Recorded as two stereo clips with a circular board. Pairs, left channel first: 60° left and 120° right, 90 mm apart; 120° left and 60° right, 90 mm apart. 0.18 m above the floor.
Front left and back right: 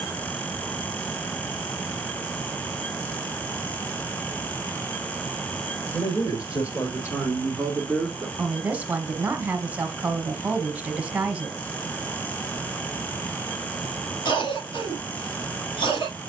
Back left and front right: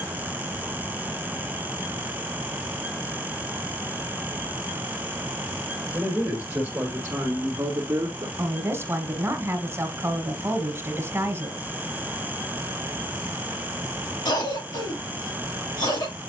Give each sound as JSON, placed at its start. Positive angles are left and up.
{"t": 5.9, "sound": "a man speaking", "azimuth_deg": 15, "distance_m": 4.0}
{"t": 8.4, "sound": "a woman speaking", "azimuth_deg": -70, "distance_m": 1.3}
{"t": 14.2, "sound": "a cough", "azimuth_deg": 80, "distance_m": 6.0}